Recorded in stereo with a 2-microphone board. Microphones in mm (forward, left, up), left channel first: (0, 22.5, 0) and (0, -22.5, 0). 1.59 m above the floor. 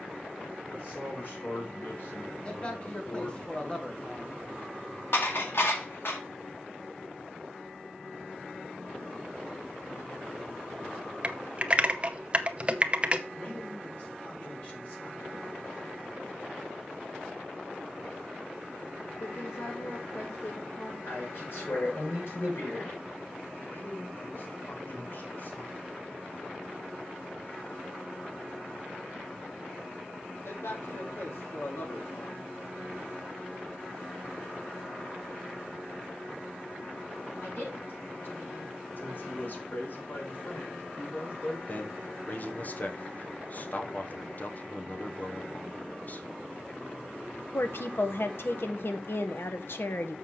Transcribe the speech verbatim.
Get back to your place for a lever, Tom. I can swear only to the beard. Get back to your place for a lover. I didn't. Since he was praised by the friend, he was good. Then, raising his stick, Stopwatcher dealt him another blow upon the ribs. Poor people had taken him in out of charity.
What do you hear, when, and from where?
0.7 s a man speaking: 45° left (ahead or behind), 4 m; by 3.4 s 70° left (ahead or behind), 6 m
2.4 s a man speaking: 25° left (ahead or behind), 2.5 m
5.1 s dishes clattering: 65° left (ahead or behind), 2 m
11.2 s typing on a keyboard: 30° right (ahead or behind), 0.7 m
13.3 s a man speaking: 35° left (ahead or behind), 4.5 m
19.2 s a woman speaking: 75° left (ahead or behind), 2 m
21.1 s a man speaking: 60° left (ahead or behind), 5.5 m
23.6 s a man speaking: 55° left (ahead or behind), 4 m
30.4 s a man speaking: 75° left (ahead or behind), 2.5 m
37.4 s a woman speaking: 65° left (ahead or behind), 6 m
39.0 s a man speaking: 50° left (ahead or behind), 2.5 m
41.7 s a man speaking: 40° left (ahead or behind), 1.2 m
47.5 s a woman speaking: 65° left (ahead or behind), 1.1 m